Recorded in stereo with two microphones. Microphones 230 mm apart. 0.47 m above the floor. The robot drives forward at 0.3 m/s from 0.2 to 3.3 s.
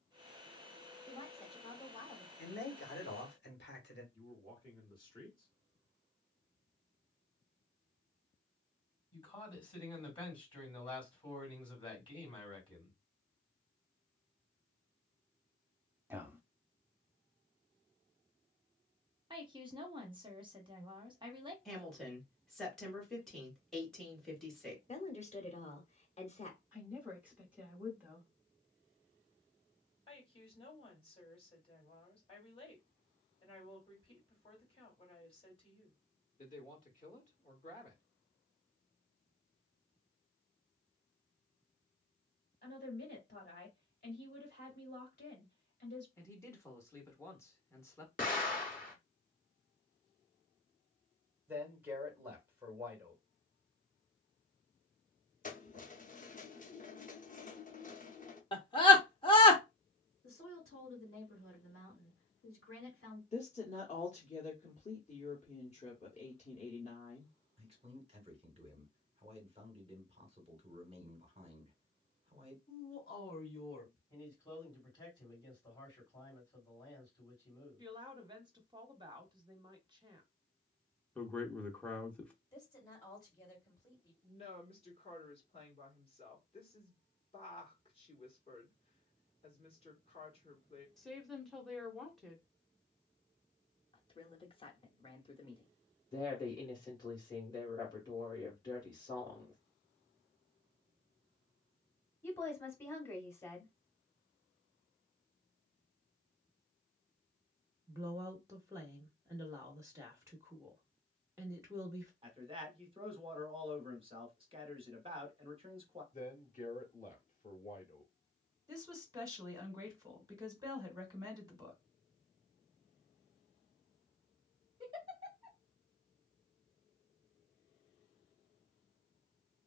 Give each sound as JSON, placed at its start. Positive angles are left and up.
{"t": 1.1, "sound": "a woman speaking", "side_deg": 25, "distance_m": 1.5}
{"t": 2.4, "sound": "a man speaking", "side_deg": 50, "distance_m": 1.2}
{"t": 4.1, "sound": "a man speaking", "side_deg": 20, "distance_m": 1.6}
{"t": 9.1, "sound": "a man speaking", "side_deg": 20, "distance_m": 2.0}
{"t": 16.1, "sound": "a man speaking", "side_deg": -10, "distance_m": 0.7}
{"t": 19.3, "sound": "a woman speaking", "side_deg": -20, "distance_m": 0.7}
{"t": 21.6, "sound": "a woman speaking", "side_deg": 0, "distance_m": 1.4}
{"t": 24.9, "sound": "a woman speaking", "side_deg": 30, "distance_m": 1.0}
{"t": 26.7, "sound": "a woman speaking", "side_deg": -5, "distance_m": 1.2}
{"t": 30.1, "sound": "a woman speaking", "side_deg": 25, "distance_m": 1.9}
{"t": 36.4, "sound": "a man speaking", "side_deg": 35, "distance_m": 1.3}
{"t": 42.6, "sound": "a woman speaking", "side_deg": 45, "distance_m": 2.0}
{"t": 46.2, "sound": "a man speaking", "side_deg": 10, "distance_m": 0.9}
{"t": 48.2, "sound": "an explosion", "side_deg": 35, "distance_m": 1.1}
{"t": 51.5, "sound": "a man speaking", "side_deg": -10, "distance_m": 1.4}
{"t": 55.4, "sound": "keys jangling", "side_deg": 35, "distance_m": 0.6}
{"t": 58.5, "sound": "a scream", "side_deg": 20, "distance_m": 1.0}
{"t": 60.2, "sound": "a woman speaking", "side_deg": 60, "distance_m": 1.7}
{"t": 63.3, "sound": "a woman speaking", "side_deg": 30, "distance_m": 0.9}
{"t": 67.6, "sound": "a man speaking", "side_deg": -25, "distance_m": 1.4}
{"t": 72.7, "sound": "a man speaking", "side_deg": 40, "distance_m": 1.5}
{"t": 74.1, "sound": "a man speaking", "side_deg": 20, "distance_m": 2.5}
{"t": 77.8, "sound": "a woman speaking", "side_deg": -20, "distance_m": 0.7}
{"t": 81.2, "sound": "a man speaking", "side_deg": 5, "distance_m": 0.7}
{"t": 82.5, "sound": "a woman speaking", "side_deg": 15, "distance_m": 2.0}
{"t": 84.2, "sound": "a woman speaking", "side_deg": 25, "distance_m": 1.3}
{"t": 91.0, "sound": "a woman speaking", "side_deg": 0, "distance_m": 0.8}
{"t": 93.9, "sound": "a man speaking", "side_deg": 20, "distance_m": 0.8}
{"t": 96.1, "sound": "a woman speaking", "side_deg": 20, "distance_m": 1.3}
{"t": 102.2, "sound": "a woman speaking", "side_deg": 10, "distance_m": 1.0}
{"t": 107.9, "sound": "a woman speaking", "side_deg": -15, "distance_m": 0.8}
{"t": 112.2, "sound": "a man speaking", "side_deg": -25, "distance_m": 1.1}
{"t": 116.1, "sound": "a man speaking", "side_deg": 35, "distance_m": 0.8}
{"t": 118.7, "sound": "a woman speaking", "side_deg": -15, "distance_m": 1.5}
{"t": 124.8, "sound": "a giggle", "side_deg": -20, "distance_m": 1.5}